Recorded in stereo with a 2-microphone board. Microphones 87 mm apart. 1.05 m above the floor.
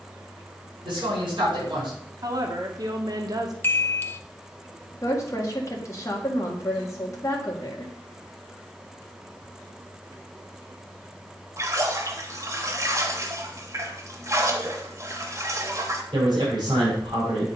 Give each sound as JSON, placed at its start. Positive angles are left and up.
{"t": 0.8, "sound": "a man speaking", "side_deg": -60, "distance_m": 5.0}
{"t": 2.2, "sound": "a woman speaking", "side_deg": -45, "distance_m": 1.1}
{"t": 3.6, "sound": "a chime", "side_deg": 25, "distance_m": 0.5}
{"t": 5.0, "sound": "a woman speaking", "side_deg": 35, "distance_m": 1.8}
{"t": 11.6, "sound": "a splash", "side_deg": -35, "distance_m": 1.1}
{"t": 16.1, "sound": "a man speaking", "side_deg": -50, "distance_m": 4.0}